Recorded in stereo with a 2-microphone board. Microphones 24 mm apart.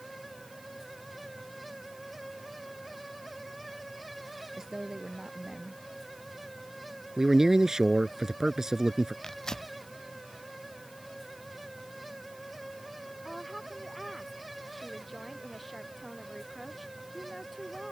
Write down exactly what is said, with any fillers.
As though they were not men. We were nearing the shore for the purpose of looking for... Oh, how can you ask? She rejoined in a sharp tone of reproach. You know too well.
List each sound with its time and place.
4.5 s a woman speaking: 25° right (ahead or behind)
7.2 s a man speaking: 25° right (ahead or behind)
9.2 s tearing paper: 25° left (ahead or behind)
13.2 s a woman speaking: centre (ahead or behind)